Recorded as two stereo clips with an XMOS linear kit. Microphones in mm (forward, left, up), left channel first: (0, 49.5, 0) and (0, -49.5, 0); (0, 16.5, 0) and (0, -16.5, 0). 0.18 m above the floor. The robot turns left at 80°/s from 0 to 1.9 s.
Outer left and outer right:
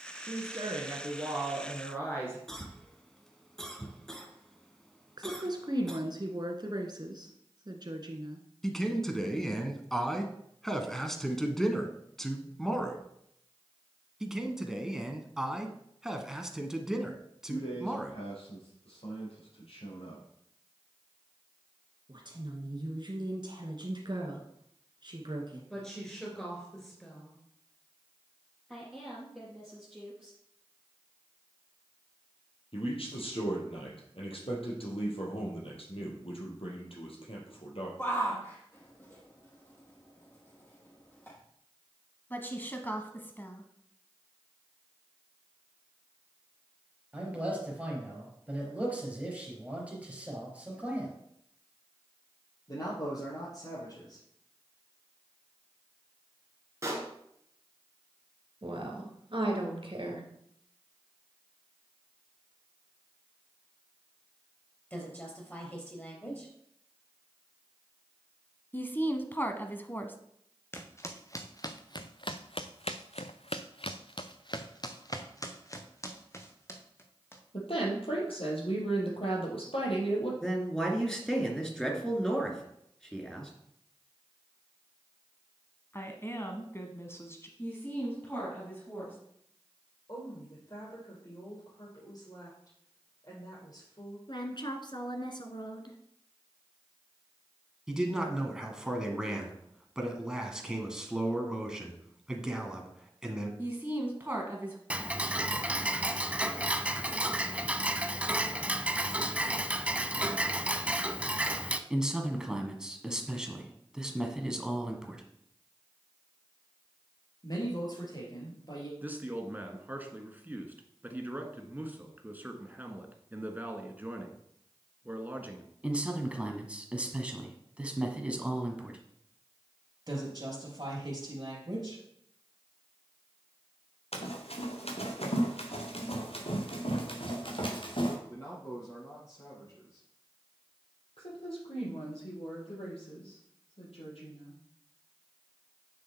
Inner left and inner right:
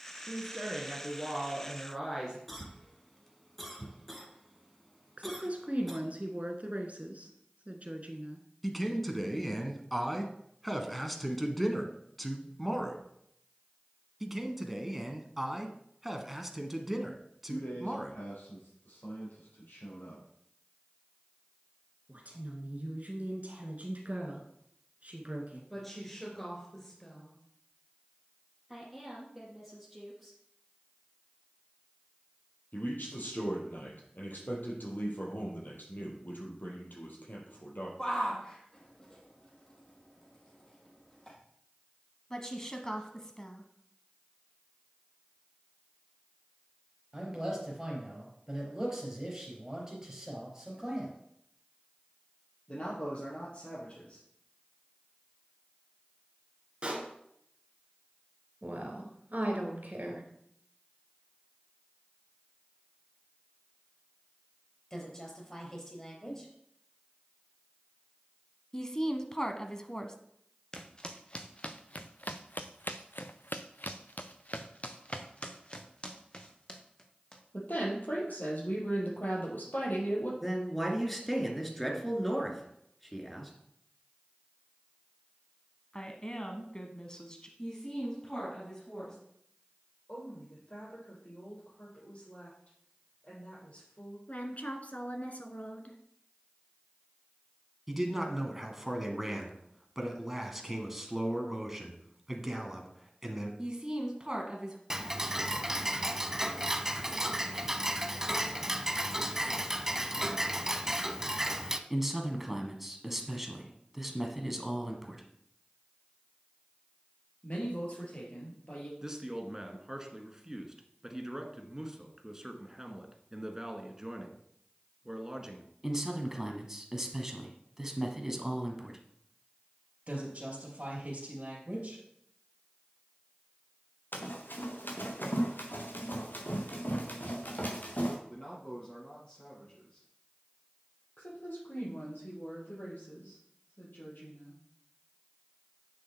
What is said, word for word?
She's staring at the wall and her eyes. Except those green ones he wore at the races, said Georgina. He came today, and I have asked him to dinner tomorrow. He came today, and I have asked him to dinner tomorrow. Two days passed since the scientist had shown up. What an unusually intelligent girl, she broke in. But she shook off the spell. I am good, Missus Jukes. He reached the store at night and expected to leave for home the next noon, which would bring him to his camp before dark. Fuck! But she shook off the spell. I'm blessed if I know, but it looks as if she wanted to sell some clan. The Nabos are not savages. Well, I don't care. Does it justify hasty language? He seems part of his horse. But then Frank says we were in the crowd that was fighting it. What? Then why do you stay in this dreadful north? She asked. I am good, Missus J. He seems part of his horse. Only the fabric of the old carpet was left, and that was full of lamb chops a la Nesselrode. He did not note how far they ran, but at last came a slower motion, a gallop, and then he seems part of his. In southern climates, especially, this method is all important. Many votes were taken by... This the old man harshly refused, but he directed Musso to a certain hamlet in the valley adjoining, where lodging... In southern climates, especially, this method is all important. Does it justify hasty language? The Nabos are not savages. Except those green ones he wore at the races, said Georgina.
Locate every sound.
0.3 s a woman speaking: 75° right, 1.9 m; by 2.4 s 155° left, 1.9 m
2.5 s a cough: 5° left (ahead or behind), 1.8 m
5.2 s a woman speaking: 45° right (ahead or behind), 1.9 m
8.6 s a man speaking: 5° left (ahead or behind), 1.5 m
14.2 s a man speaking: 5° right (ahead or behind), 1.3 m
17.5 s a man speaking: 75° left (ahead or behind), 5.5 m
22.1 s a woman speaking: 50° right (ahead or behind), 2 m
25.7 s a woman speaking: 5° left (ahead or behind), 3 m
28.7 s a woman speaking: 5° left (ahead or behind), 4 m
32.7 s a man speaking: 70° left (ahead or behind), 4 m
38.0 s a shout: 20° left (ahead or behind), 5.5 m
42.3 s a woman speaking: 20° left (ahead or behind), 1.1 m
47.1 s a man speaking: 15° right (ahead or behind), 4 m
52.7 s a man speaking: 35° left (ahead or behind), 4.5 m
56.8 s a pop: 30° right (ahead or behind), 2.5 m
58.6 s a woman speaking: 60° right (ahead or behind), 3 m
64.9 s a woman speaking: 20° left (ahead or behind), 4.5 m
68.7 s a woman speaking: 20° left (ahead or behind), 1.1 m
70.7 s footsteps: 25° left (ahead or behind), 1.6 m
77.5 s a woman speaking: 65° left (ahead or behind), 4 m
80.4 s a man speaking: 5° left (ahead or behind), 2.5 m
85.9 s a woman speaking: 25° left (ahead or behind), 1.1 m
87.6 s a woman speaking: 20° left (ahead or behind), 5 m
90.1 s a woman speaking: 35° left (ahead or behind), 5.5 m
94.3 s a woman speaking: 50° left (ahead or behind), 1.7 m
97.9 s a man speaking: 5° right (ahead or behind), 1.8 m
103.6 s a woman speaking: 20° right (ahead or behind), 1.6 m
104.9 s ticking: 15° right (ahead or behind), 0.6 m
111.9 s a man speaking: 5° right (ahead or behind), 1.5 m
117.4 s a man speaking: 40° left (ahead or behind), 4 m
119.0 s a man speaking: 15° right (ahead or behind), 1.6 m
125.8 s a man speaking: 15° right (ahead or behind), 1.4 m
130.1 s a woman speaking: 45° right (ahead or behind), 4 m
134.1 s running footsteps: 80° left, 2.5 m; by 138.2 s 55° left (ahead or behind), 3.5 m
138.3 s a man speaking: 30° left (ahead or behind), 5 m
141.2 s a woman speaking: 75° left (ahead or behind), 6 m